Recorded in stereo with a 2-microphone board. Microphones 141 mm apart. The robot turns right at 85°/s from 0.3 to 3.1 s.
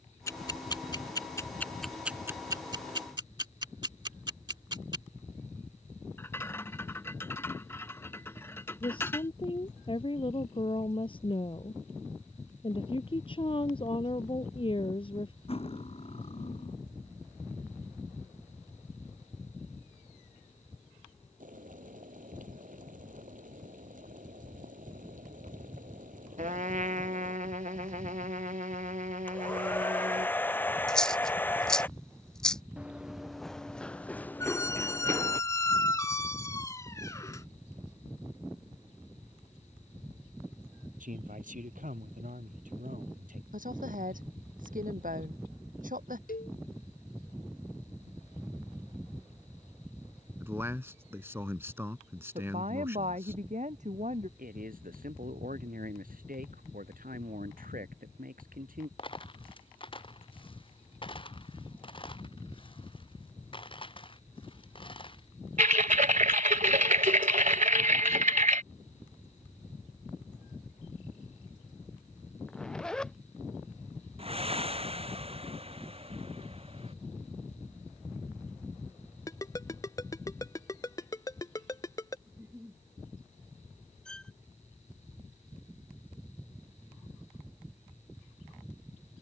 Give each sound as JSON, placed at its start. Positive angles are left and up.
{"t": 0.3, "sound": "ticking", "side_deg": 20}
{"t": 6.2, "sound": "a rattle", "side_deg": 15}
{"t": 8.8, "sound": "a woman speaking", "side_deg": 40}
{"t": 15.5, "sound": "cutlery clinking", "side_deg": 45}
{"t": 21.4, "sound": "boiling", "side_deg": -70}
{"t": 26.4, "sound": "a trumpet", "side_deg": -65}
{"t": 29.3, "sound": "a hair dryer", "side_deg": 15}
{"t": 30.9, "sound": "a dropped coin", "side_deg": 5}
{"t": 32.8, "sound": "running footsteps", "side_deg": -10}
{"t": 34.4, "sound": "a squeak", "side_deg": 25}
{"t": 41.0, "sound": "a man speaking", "side_deg": -70}
{"t": 43.5, "sound": "a woman speaking", "side_deg": -70}
{"t": 46.3, "sound": "a cowbell", "side_deg": 90}
{"t": 50.4, "sound": "a man speaking", "side_deg": -15}
{"t": 52.4, "sound": "a woman speaking", "side_deg": -60}
{"t": 54.4, "sound": "a man speaking", "side_deg": -80}
{"t": 59.0, "sound": "a dropped coin", "side_deg": 35}
{"t": 65.6, "sound": "typing on a keyboard", "side_deg": -65}
{"t": 72.5, "sound": "a zipper", "side_deg": 5}
{"t": 74.2, "sound": "breathing", "side_deg": -45}
{"t": 79.3, "sound": "a ringtone", "side_deg": 25}
{"t": 82.3, "sound": "a giggle", "side_deg": -15}
{"t": 84.0, "sound": "a violin", "side_deg": 5}